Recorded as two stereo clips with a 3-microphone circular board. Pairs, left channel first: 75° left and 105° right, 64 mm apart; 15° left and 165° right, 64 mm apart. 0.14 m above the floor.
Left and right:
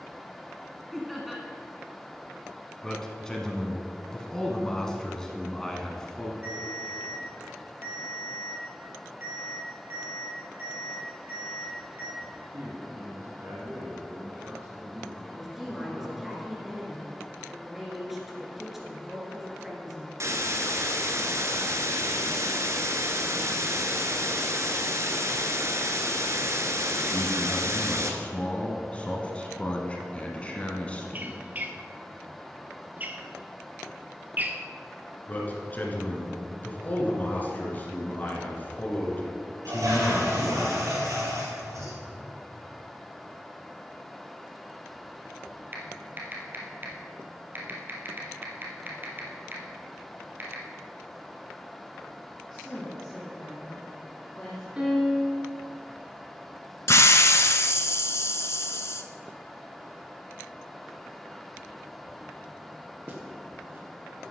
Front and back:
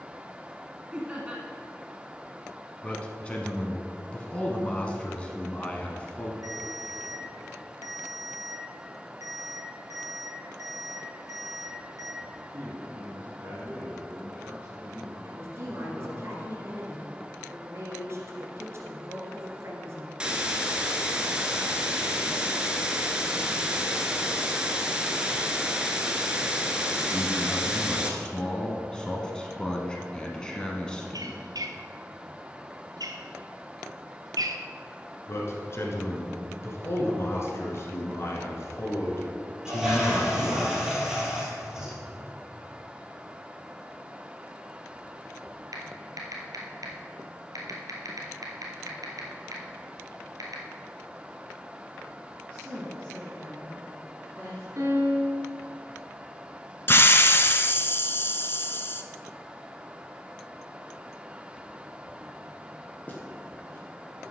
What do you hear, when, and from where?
0.9 s laughter: 165° left, 1.0 m
2.8 s a man speaking: 15° left, 1.0 m
6.4 s a ringtone: 155° right, 2 m
12.2 s a man speaking: 120° right, 2 m
15.2 s a woman speaking: 170° left, 2 m
20.2 s a hiss: 95° right, 1.0 m
27.1 s a man speaking: 60° left, 1.1 m
31.1 s a squeak: 165° right, 0.8 m
35.3 s a man speaking: 25° left, 1.8 m
39.6 s a toilet flushing: 85° right, 2.5 m
45.7 s typing on a keyboard: 160° right, 1.5 m
52.5 s a woman speaking: 140° left, 2 m
54.8 s a piano: 175° right, 2.5 m
56.9 s a hiss: 55° left, 0.5 m
63.1 s footsteps: 50° right, 2 m